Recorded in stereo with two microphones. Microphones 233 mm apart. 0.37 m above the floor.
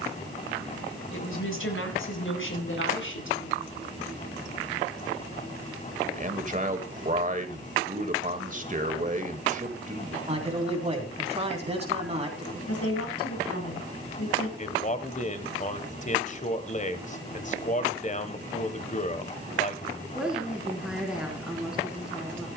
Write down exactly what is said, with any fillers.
It was Mister Max's notion that I should do it. And the child cried, threw it upon the stairway, and chipped and... I could only wait, and try as best I might. As they walked to the cabin, it waddled in on its ten short legs and squatted down before the girl like... William had been hired out almost his entire life.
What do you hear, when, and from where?
1.1 s a woman speaking: 60° left (ahead or behind), 3.5 m; by 3.7 s 55° left (ahead or behind), 4.5 m
6.2 s a man speaking: 35° right (ahead or behind), 1.7 m
10.3 s a man speaking: 25° right (ahead or behind), 3.5 m
12.7 s a woman speaking: 75° left (ahead or behind), 6.5 m
14.6 s a man speaking: 30° left (ahead or behind), 1.3 m
20.1 s a woman speaking: centre (ahead or behind), 4 m